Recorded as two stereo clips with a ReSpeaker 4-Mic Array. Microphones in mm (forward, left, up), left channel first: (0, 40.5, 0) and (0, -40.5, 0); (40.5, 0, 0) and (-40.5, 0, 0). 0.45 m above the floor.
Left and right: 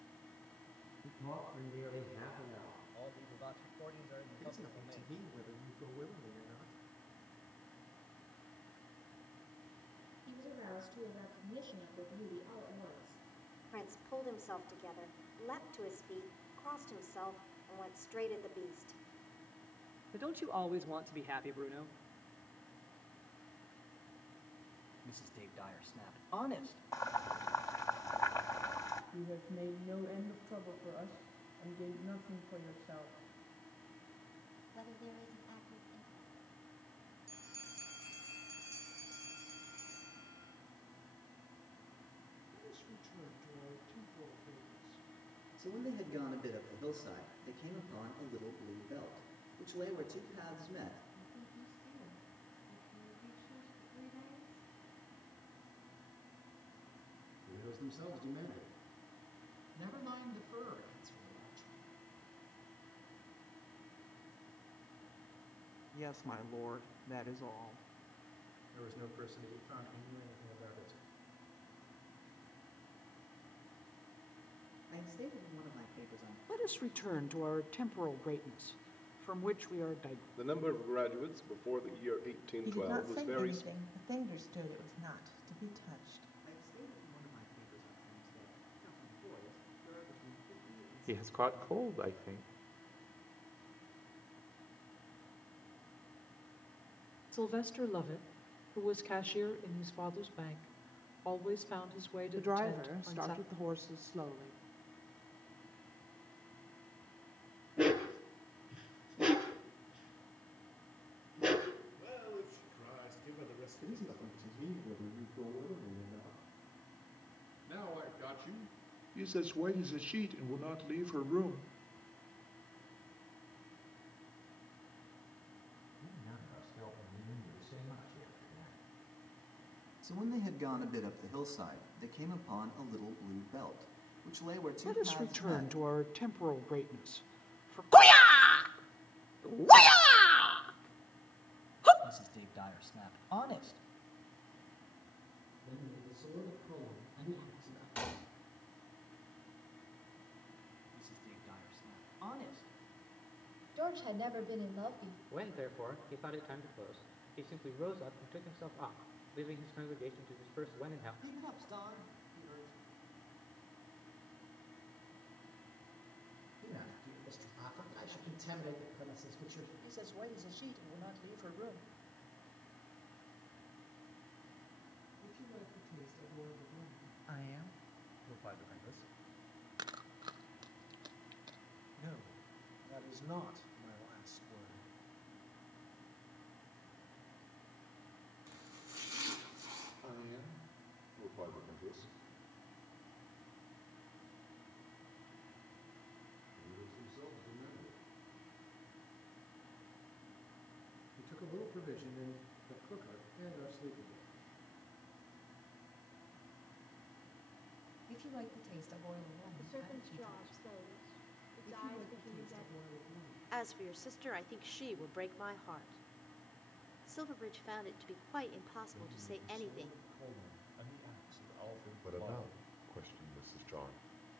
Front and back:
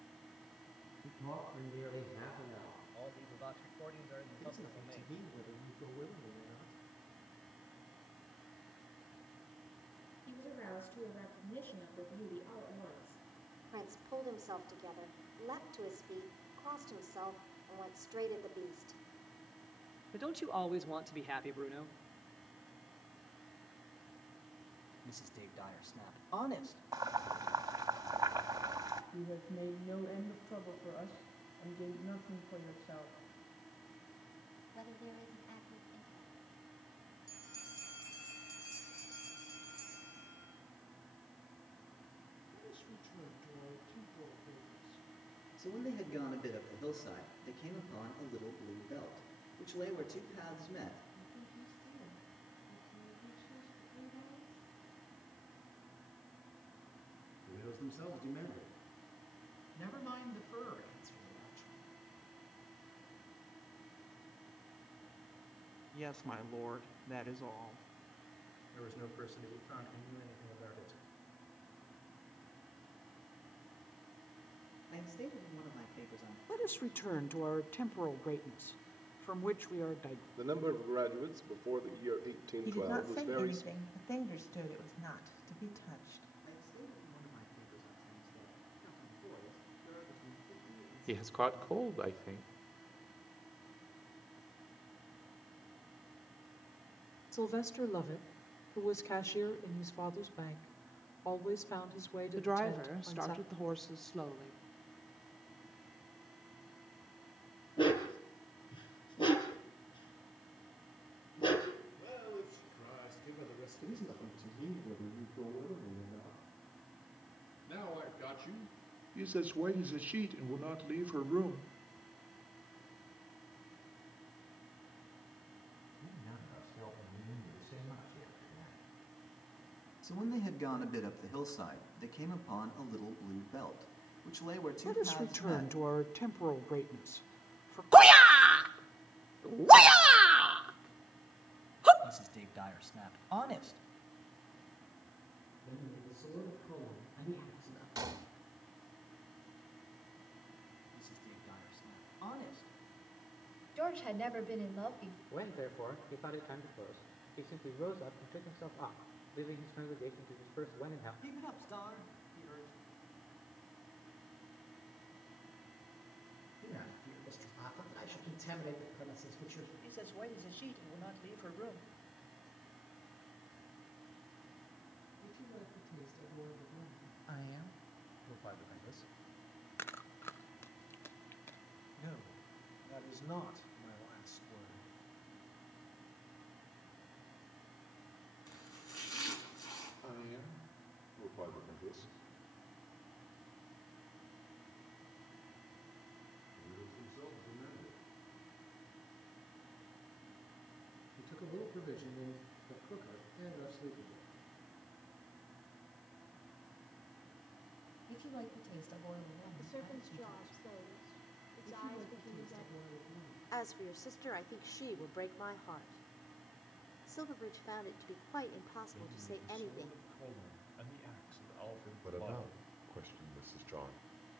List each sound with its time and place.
1.0 s a man speaking: 55° left, 4.5 m; by 2.8 s 35° left, 6.5 m
2.9 s a man speaking: 70° left, 2.5 m
4.4 s a man speaking: 5° right, 5 m
10.3 s a woman speaking: 60° right, 7.5 m
13.7 s a woman speaking: 150° left, 1.8 m
20.1 s a man speaking: 95° right, 0.9 m
25.0 s a man speaking: 25° left, 2.5 m
26.9 s boiling: 140° left, 1.7 m
29.1 s a woman speaking: 35° right, 3 m
34.7 s a woman speaking: 50° left, 3.5 m
37.3 s a bell: 40° left, 10 m
42.5 s a woman speaking: 5° right, 7.5 m
45.6 s a man speaking: 40° right, 7 m
51.1 s a woman speaking: 25° left, 5.5 m
57.5 s a man speaking: 60° right, 7.5 m
59.8 s a woman speaking: 55° right, 5.5 m
65.9 s a woman speaking: 80° left, 1.0 m
68.7 s a man speaking: 50° right, 6 m
74.9 s a man speaking: 35° right, 7 m
76.5 s a woman speaking: 40° left, 0.9 m
80.4 s a man speaking: 160° left, 1.5 m
82.7 s a woman speaking: 50° right, 2.5 m
86.4 s a man speaking: 35° left, 6.5 m
91.1 s a man speaking: 90° right, 1.0 m
97.3 s a woman speaking: 30° left, 1.4 m
102.4 s a woman speaking: 85° right, 0.9 m
107.8 s a dog barking: 10° right, 3 m
112.0 s a man speaking: 35° left, 8 m
113.8 s a man speaking: 25° right, 8 m
117.7 s a man speaking: 25° right, 8 m
119.2 s a man speaking: 145° right, 1.2 m
126.0 s a man speaking: 55° left, 3.5 m
130.0 s a man speaking: 40° right, 3 m
134.8 s a woman speaking: 25° left, 1.1 m
137.9 s a shout: 135° left, 0.9 m
142.0 s a man speaking: 95° left, 2 m
145.7 s a man speaking: 55° right, 5 m
147.9 s a gunshot: 160° left, 1.9 m
150.9 s a man speaking: 15° right, 4 m
153.8 s a woman speaking: 75° right, 2 m
155.3 s a man speaking: 15° right, 1.7 m
161.2 s a man speaking: 60° right, 3 m
166.6 s a man speaking: 50° right, 7.5 m
169.8 s a man speaking: 65° right, 2 m
175.2 s a woman speaking: 15° left, 6.5 m
177.3 s a man speaking: 30° left, 2 m
179.8 s chewing: 60° right, 0.5 m
182.0 s a man speaking: 45° right, 2.5 m
188.5 s chopping: 40° right, 5 m
190.0 s a man speaking: 40° right, 8 m
196.6 s a man speaking: 55° right, 4 m
201.2 s a man speaking: 25° left, 5.5 m
208.1 s a woman speaking: 5° left, 3.5 m
209.6 s a woman speaking: 25° left, 2 m
211.7 s a woman speaking: 30° left, 4.5 m
213.5 s a woman speaking: straight ahead, 1.0 m
218.9 s a man speaking: 75° right, 2.5 m
222.0 s a man speaking: 135° right, 1.5 m